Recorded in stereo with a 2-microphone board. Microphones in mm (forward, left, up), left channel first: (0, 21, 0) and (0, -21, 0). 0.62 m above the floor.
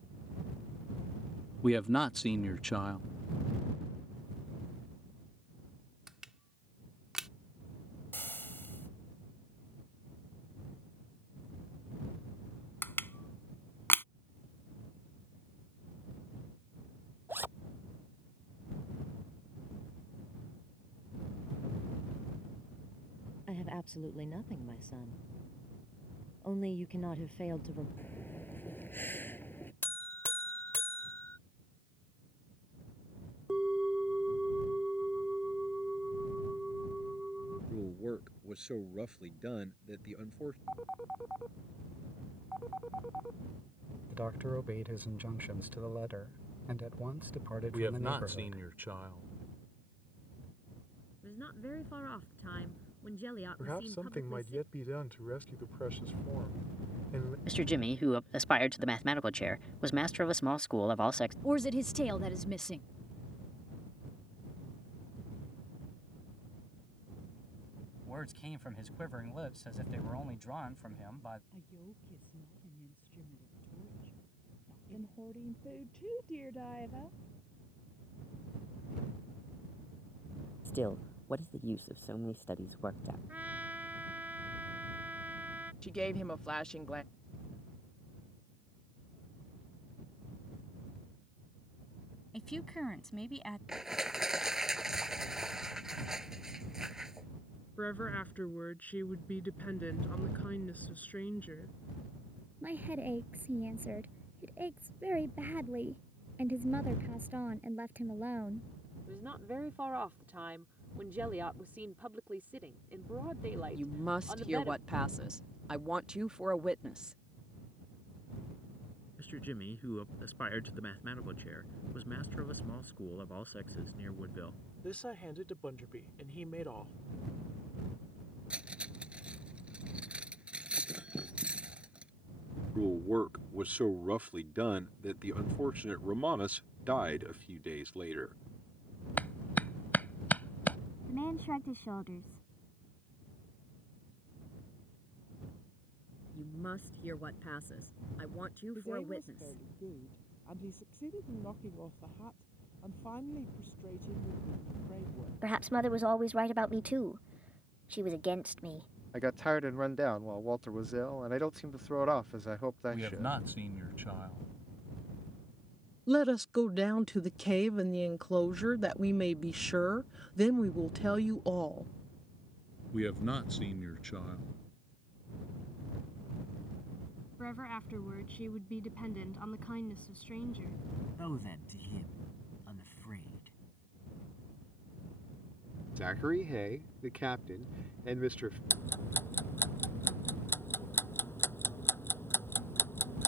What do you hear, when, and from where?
1.6 s a man speaking: 10° left (ahead or behind)
6.1 s crushing: 15° right (ahead or behind)
8.1 s frying: 75° left (ahead or behind)
12.8 s crushing: 70° left (ahead or behind)
17.3 s a zipper: 65° right (ahead or behind)
23.5 s a woman speaking: 30° left (ahead or behind)
28.0 s breathing: 60° left (ahead or behind)
29.8 s a buzzer: 70° left (ahead or behind)
33.5 s a bell: 25° right (ahead or behind)
37.7 s a man speaking: 20° right (ahead or behind)
40.7 s a phone ringing: 10° left (ahead or behind)
44.1 s a man speaking: 55° right (ahead or behind)
47.7 s a man speaking: 70° right (ahead or behind)
51.2 s a woman speaking: 55° left (ahead or behind)
53.6 s a man speaking: 45° left (ahead or behind)
57.5 s a man speaking: 25° left (ahead or behind)
61.4 s a woman speaking: 15° left (ahead or behind)
68.1 s a man speaking: 10° left (ahead or behind)
71.5 s a woman speaking: 60° left (ahead or behind)
74.7 s a woman speaking: 20° left (ahead or behind)
80.7 s a man speaking: 70° left (ahead or behind)
83.3 s a trumpet: 45° right (ahead or behind)
85.8 s a woman speaking: 20° left (ahead or behind)
92.3 s a woman speaking: 15° left (ahead or behind)
93.7 s crushing: 10° right (ahead or behind)
97.8 s a woman speaking: 45° left (ahead or behind)
102.6 s a woman speaking: 50° right (ahead or behind)
109.1 s a woman speaking: 60° right (ahead or behind)
113.7 s a woman speaking: 20° right (ahead or behind)
119.2 s a man speaking: 55° left (ahead or behind)
124.8 s a woman speaking: 35° left (ahead or behind)
128.5 s cutlery clinking: 30° right (ahead or behind)
132.8 s a man speaking: 45° right (ahead or behind)
139.2 s a clap: 50° left (ahead or behind)
141.1 s a woman speaking: 70° left (ahead or behind)
146.3 s a woman speaking: 65° left (ahead or behind)
148.8 s a woman speaking: 70° left (ahead or behind)
155.4 s a woman speaking: 40° right (ahead or behind)
159.1 s a man speaking: 10° right (ahead or behind)
162.9 s a man speaking: 65° right (ahead or behind)
166.1 s a woman speaking: 10° right (ahead or behind)
172.9 s a man speaking: 10° left (ahead or behind)
177.4 s a woman speaking: 35° left (ahead or behind)
181.2 s a man speaking: 75° left (ahead or behind)
186.0 s a man speaking: 45° right (ahead or behind)
188.7 s ticking: 80° left